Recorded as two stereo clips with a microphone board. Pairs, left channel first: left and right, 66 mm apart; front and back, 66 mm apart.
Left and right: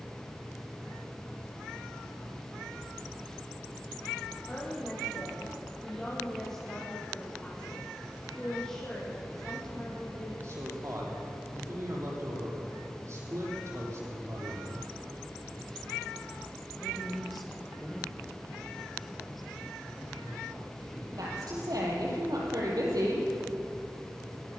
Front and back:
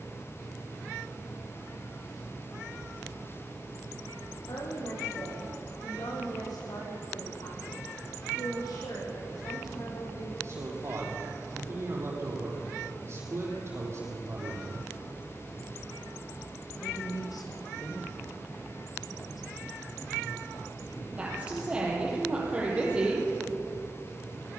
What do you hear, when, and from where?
4.5 s a woman speaking: 10° left, 8.5 m
10.4 s a man speaking: 130° right, 6.5 m
16.8 s a man speaking: straight ahead, 3.5 m
21.2 s a woman speaking: 105° right, 7 m